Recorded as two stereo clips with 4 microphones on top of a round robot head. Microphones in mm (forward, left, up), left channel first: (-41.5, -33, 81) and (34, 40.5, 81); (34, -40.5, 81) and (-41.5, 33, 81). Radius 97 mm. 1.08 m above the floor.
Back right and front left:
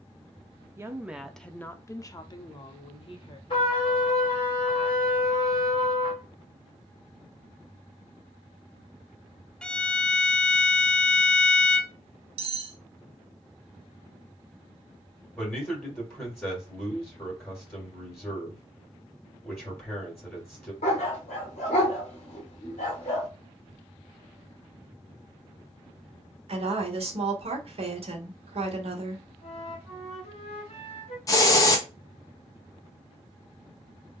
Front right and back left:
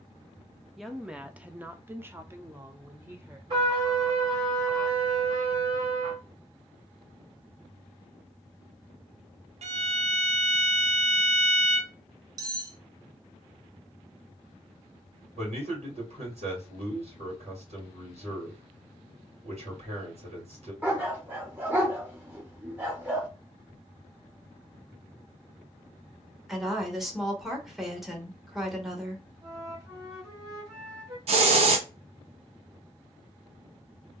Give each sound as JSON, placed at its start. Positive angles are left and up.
{"t": 0.8, "sound": "a woman speaking", "azimuth_deg": 50, "distance_m": 0.6}
{"t": 3.5, "sound": "a trumpet", "azimuth_deg": -175, "distance_m": 1.7}
{"t": 9.6, "sound": "a violin", "azimuth_deg": 140, "distance_m": 0.6}
{"t": 12.4, "sound": "cutlery clinking", "azimuth_deg": 75, "distance_m": 0.5}
{"t": 15.4, "sound": "a man speaking", "azimuth_deg": 145, "distance_m": 2.0}
{"t": 20.8, "sound": "a dog barking", "azimuth_deg": -150, "distance_m": 0.9}
{"t": 26.5, "sound": "a woman speaking", "azimuth_deg": 50, "distance_m": 1.4}
{"t": 29.4, "sound": "a flute", "azimuth_deg": -165, "distance_m": 1.8}
{"t": 31.3, "sound": "a hiss", "azimuth_deg": 165, "distance_m": 0.8}